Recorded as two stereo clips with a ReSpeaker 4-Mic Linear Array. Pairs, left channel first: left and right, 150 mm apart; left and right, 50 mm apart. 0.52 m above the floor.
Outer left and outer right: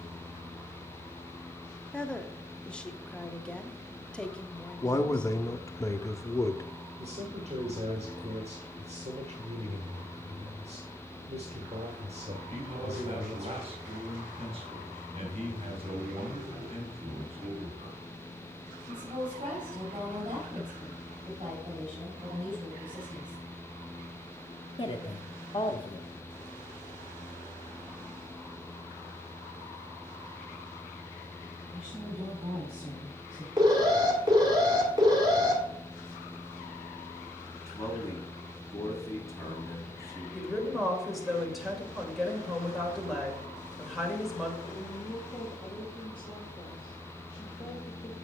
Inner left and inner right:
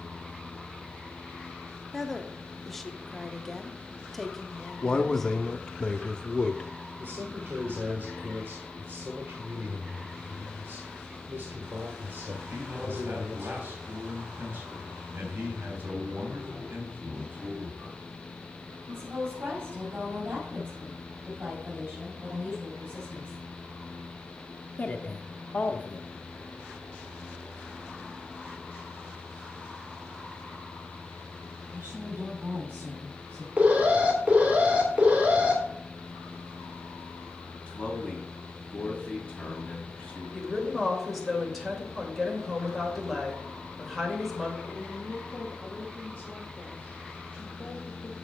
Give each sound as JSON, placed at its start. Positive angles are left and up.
{"t": 1.9, "sound": "a woman speaking", "side_deg": 5, "distance_m": 0.8}
{"t": 4.8, "sound": "a man speaking", "side_deg": 20, "distance_m": 0.7}
{"t": 7.0, "sound": "a man speaking", "side_deg": -45, "distance_m": 1.4}
{"t": 12.5, "sound": "a man speaking", "side_deg": -40, "distance_m": 3.0}
{"t": 18.9, "sound": "a woman speaking", "side_deg": -35, "distance_m": 3.5}
{"t": 24.8, "sound": "a woman speaking", "side_deg": 35, "distance_m": 0.7}
{"t": 31.7, "sound": "a woman speaking", "side_deg": -40, "distance_m": 3.0}
{"t": 33.6, "sound": "an alarm", "side_deg": -25, "distance_m": 2.0}
{"t": 37.7, "sound": "a man speaking", "side_deg": 20, "distance_m": 3.0}
{"t": 40.3, "sound": "a woman speaking", "side_deg": 0, "distance_m": 2.5}
{"t": 44.6, "sound": "a woman speaking", "side_deg": 30, "distance_m": 1.8}